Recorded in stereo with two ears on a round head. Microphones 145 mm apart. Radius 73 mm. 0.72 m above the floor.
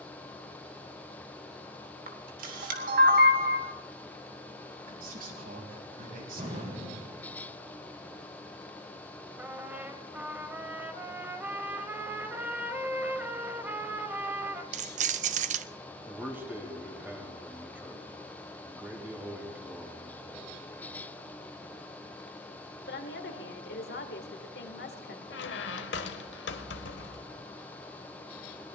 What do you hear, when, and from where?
2.1 s a camera shutter: 55° right (ahead or behind), 2.5 m
4.9 s a man speaking: 55° right (ahead or behind), 4 m
6.4 s an explosion: 40° right (ahead or behind), 3.5 m
9.4 s a trumpet: 10° right (ahead or behind), 1.4 m
14.7 s keys jangling: 45° right (ahead or behind), 0.6 m
16.1 s a man speaking: 15° right (ahead or behind), 3.5 m
22.9 s a woman speaking: 65° left (ahead or behind), 2 m
25.3 s a squeak: 80° left, 1.1 m